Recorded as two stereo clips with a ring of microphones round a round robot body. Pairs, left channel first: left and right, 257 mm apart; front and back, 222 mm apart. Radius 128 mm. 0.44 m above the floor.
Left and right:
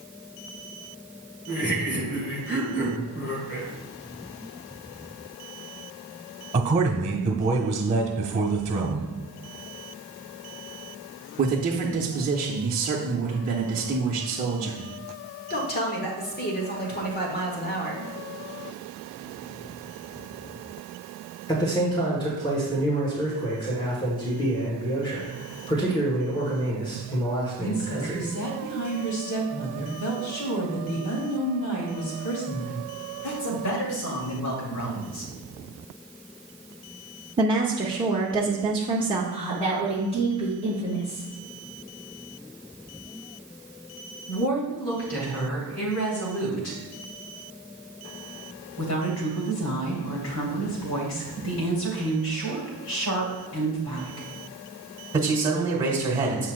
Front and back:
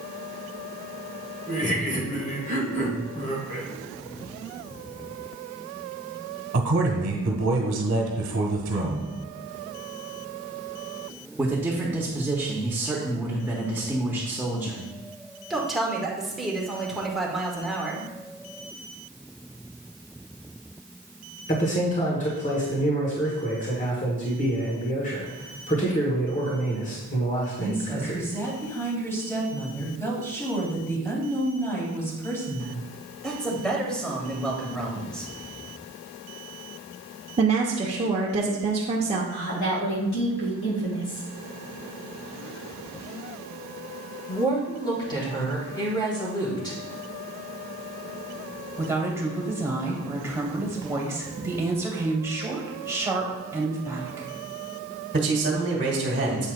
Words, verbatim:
Accordingly, the boy was led before the throne. With a different disposition, he certainly would have been a distinguished soldier. Don't tell me that the speed is only twenty-five miles an hour. At the same time took place the numerous earthquakes in Athens, Euboea, and Boeotia, particularly at Orchomenus in the last named country. Who sat behind her stepmother felt sure that the unknown knight was personal. That's a better song than Welcome Romans. The Master Shore does his best for himself. Ah, that would indeed be infamous. Warden looked at her, irresolute. Without a droop of his eye or a tremor of his voice, the answer came short, sharp, and emphatic. But she suddenly raised her head and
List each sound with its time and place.
1.5 s laughter: 50° left, 1.7 m
6.5 s a man speaking: 150° right, 1.4 m
11.4 s a man speaking: 105° right, 0.8 m
15.5 s a woman speaking: 90° left, 1.3 m
21.5 s a man speaking: 25° left, 1.5 m
27.6 s a woman speaking: 80° left, 2.5 m
33.2 s a man speaking: 85° left, 1.9 m
37.4 s a woman speaking: 145° right, 0.8 m
39.3 s a woman speaking: 25° left, 3.5 m
44.3 s a woman speaking: 70° left, 2.5 m
48.8 s a woman speaking: 100° left, 2 m
55.1 s a man speaking: 155° right, 1.7 m